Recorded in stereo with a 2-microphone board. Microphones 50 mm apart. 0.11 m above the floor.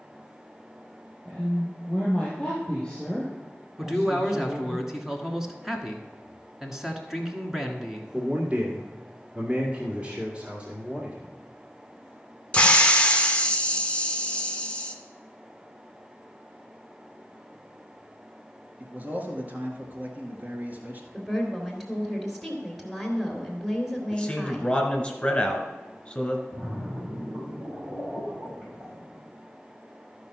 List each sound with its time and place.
1.2 s a woman speaking: 15° left (ahead or behind), 4 m
3.8 s a man speaking: 10° right (ahead or behind), 1.2 m
8.1 s a man speaking: 20° right (ahead or behind), 1.8 m
12.5 s a hiss: 20° left (ahead or behind), 1.0 m
18.8 s a man speaking: 35° right (ahead or behind), 1.6 m
21.1 s a woman speaking: 5° right (ahead or behind), 2 m
24.1 s a man speaking: 20° left (ahead or behind), 1.5 m
26.5 s a splash: 25° right (ahead or behind), 5.5 m